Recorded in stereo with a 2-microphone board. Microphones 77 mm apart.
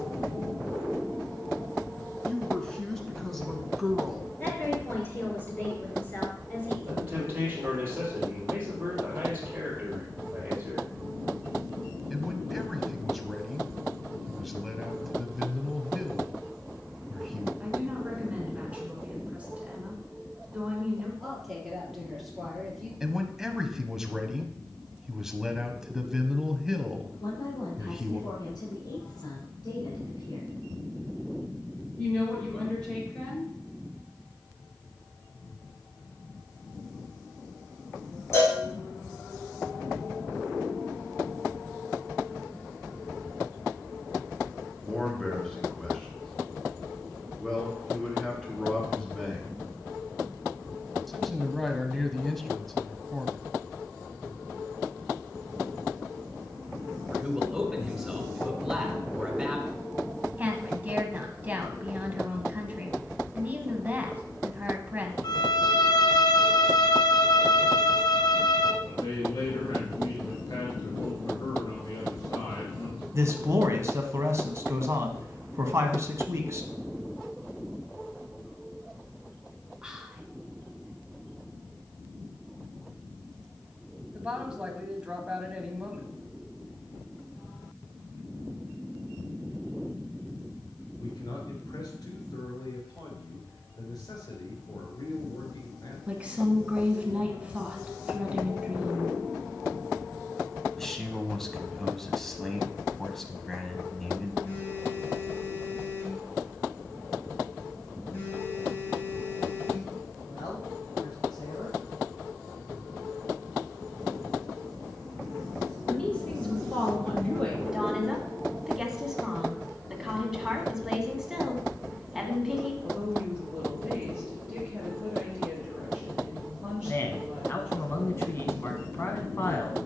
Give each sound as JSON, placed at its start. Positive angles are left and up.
{"t": 2.2, "sound": "a woman speaking", "side_deg": 10, "distance_m": 2.5}
{"t": 4.4, "sound": "a woman speaking", "side_deg": 30, "distance_m": 4.0}
{"t": 6.8, "sound": "a man speaking", "side_deg": -25, "distance_m": 5.0}
{"t": 12.1, "sound": "a man speaking", "side_deg": 0, "distance_m": 1.0}
{"t": 17.6, "sound": "a woman speaking", "side_deg": -20, "distance_m": 2.5}
{"t": 21.2, "sound": "a woman speaking", "side_deg": 0, "distance_m": 4.5}
{"t": 23.0, "sound": "a man speaking", "side_deg": -5, "distance_m": 1.0}
{"t": 27.2, "sound": "a woman speaking", "side_deg": 65, "distance_m": 4.0}
{"t": 32.0, "sound": "a woman speaking", "side_deg": 10, "distance_m": 4.0}
{"t": 38.3, "sound": "a cowbell", "side_deg": 35, "distance_m": 4.5}
{"t": 44.8, "sound": "a man speaking", "side_deg": 10, "distance_m": 3.0}
{"t": 51.1, "sound": "a man speaking", "side_deg": 0, "distance_m": 1.0}
{"t": 57.1, "sound": "a man speaking", "side_deg": -5, "distance_m": 3.0}
{"t": 60.4, "sound": "a woman speaking", "side_deg": -25, "distance_m": 1.4}
{"t": 65.2, "sound": "a violin", "side_deg": 70, "distance_m": 0.8}
{"t": 68.8, "sound": "a man speaking", "side_deg": 65, "distance_m": 3.0}
{"t": 73.1, "sound": "a man speaking", "side_deg": -40, "distance_m": 1.3}
{"t": 79.8, "sound": "whispering", "side_deg": -10, "distance_m": 1.8}
{"t": 84.1, "sound": "a woman speaking", "side_deg": -15, "distance_m": 1.5}
{"t": 91.0, "sound": "a man speaking", "side_deg": 70, "distance_m": 4.0}
{"t": 96.1, "sound": "a woman speaking", "side_deg": -15, "distance_m": 2.0}
{"t": 100.8, "sound": "a man speaking", "side_deg": 5, "distance_m": 1.3}
{"t": 104.4, "sound": "a phone buzzing", "side_deg": 30, "distance_m": 3.0}
{"t": 110.3, "sound": "a man speaking", "side_deg": 70, "distance_m": 5.0}
{"t": 115.9, "sound": "a woman speaking", "side_deg": 15, "distance_m": 5.0}
{"t": 117.6, "sound": "a woman speaking", "side_deg": -10, "distance_m": 2.0}
{"t": 122.8, "sound": "a woman speaking", "side_deg": -10, "distance_m": 5.0}
{"t": 126.9, "sound": "a man speaking", "side_deg": 35, "distance_m": 1.5}